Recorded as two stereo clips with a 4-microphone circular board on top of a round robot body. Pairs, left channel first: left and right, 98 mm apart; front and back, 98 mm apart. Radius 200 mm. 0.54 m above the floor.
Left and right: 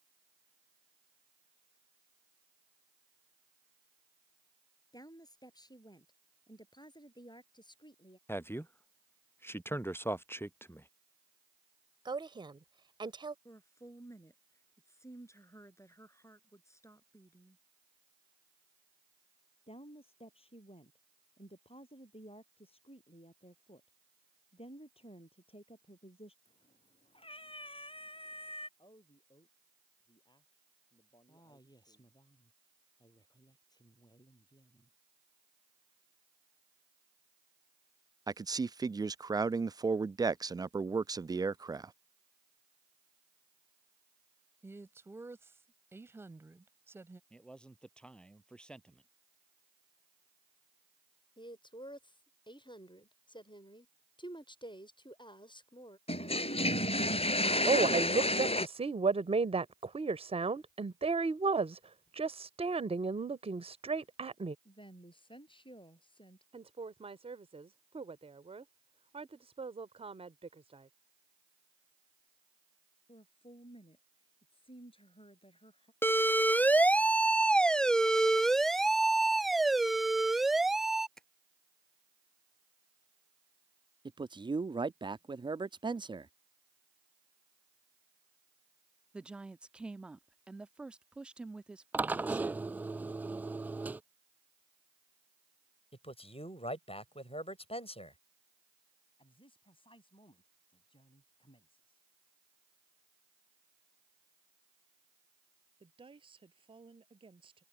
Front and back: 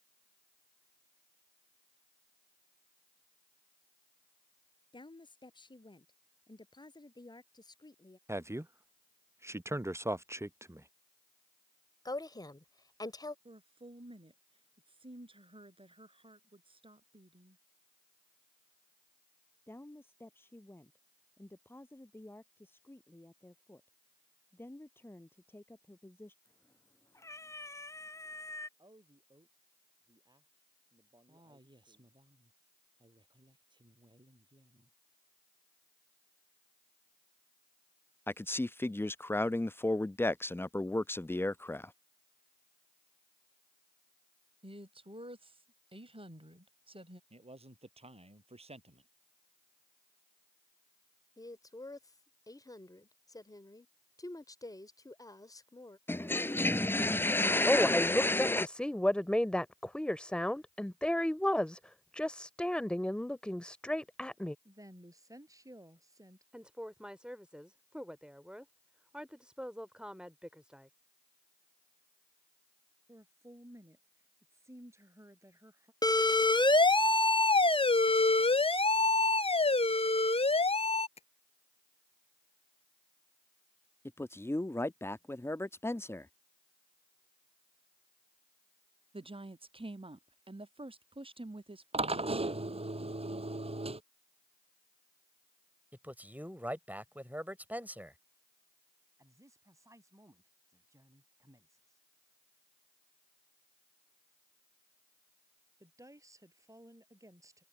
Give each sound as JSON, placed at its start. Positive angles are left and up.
{"t": 4.9, "sound": "a woman speaking", "azimuth_deg": 35}
{"t": 8.3, "sound": "a man speaking", "azimuth_deg": 140}
{"t": 12.1, "sound": "a woman speaking", "azimuth_deg": -50}
{"t": 13.4, "sound": "a woman speaking", "azimuth_deg": 150}
{"t": 19.7, "sound": "a woman speaking", "azimuth_deg": 65}
{"t": 26.4, "sound": "a cat meowing", "azimuth_deg": 60}
{"t": 28.8, "sound": "a man speaking", "azimuth_deg": 130}
{"t": 31.3, "sound": "a woman speaking", "azimuth_deg": 140}
{"t": 38.3, "sound": "a man speaking", "azimuth_deg": -60}
{"t": 44.6, "sound": "a woman speaking", "azimuth_deg": -155}
{"t": 47.3, "sound": "a man speaking", "azimuth_deg": 170}
{"t": 51.4, "sound": "a woman speaking", "azimuth_deg": 50}
{"t": 56.1, "sound": "a toilet flushing", "azimuth_deg": 70}
{"t": 57.7, "sound": "a woman speaking", "azimuth_deg": -80}
{"t": 64.7, "sound": "a woman speaking", "azimuth_deg": 125}
{"t": 66.5, "sound": "a woman speaking", "azimuth_deg": -100}
{"t": 73.1, "sound": "a woman speaking", "azimuth_deg": 115}
{"t": 76.0, "sound": "a siren", "azimuth_deg": 30}
{"t": 81.2, "sound": "tapping", "azimuth_deg": 5}
{"t": 84.0, "sound": "a man speaking", "azimuth_deg": -65}
{"t": 89.1, "sound": "a woman speaking", "azimuth_deg": -170}
{"t": 91.9, "sound": "a drill", "azimuth_deg": -165}
{"t": 95.9, "sound": "a man speaking", "azimuth_deg": 105}
{"t": 99.2, "sound": "a man speaking", "azimuth_deg": 120}
{"t": 105.8, "sound": "a woman speaking", "azimuth_deg": -125}